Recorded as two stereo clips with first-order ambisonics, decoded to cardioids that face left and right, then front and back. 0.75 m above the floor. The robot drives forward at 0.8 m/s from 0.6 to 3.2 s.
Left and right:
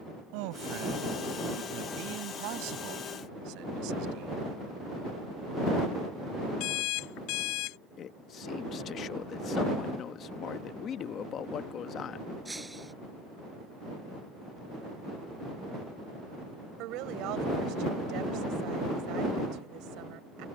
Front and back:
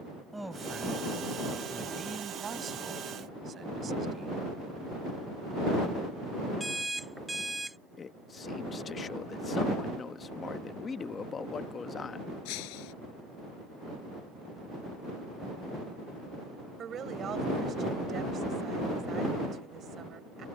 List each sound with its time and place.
0.3 s a man speaking: 95° right; by 4.5 s 115° right
6.6 s an alarm clock: 95° left
8.0 s a man speaking: 55° left
12.4 s breaking glass: 5° right
16.8 s a woman speaking: 120° right